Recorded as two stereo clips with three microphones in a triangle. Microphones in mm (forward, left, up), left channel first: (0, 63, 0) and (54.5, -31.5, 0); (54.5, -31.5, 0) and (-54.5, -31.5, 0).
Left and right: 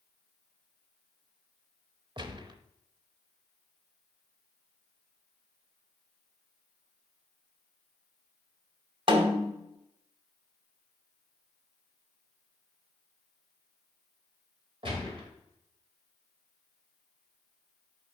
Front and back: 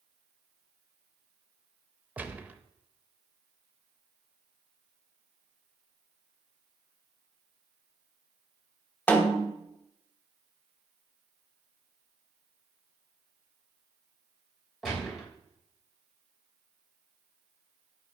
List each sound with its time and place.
2.2 s a gunshot: 105° right, 0.6 m
9.1 s a snare drum: 70° right, 1.0 m
14.8 s a gunshot: 90° right, 2.5 m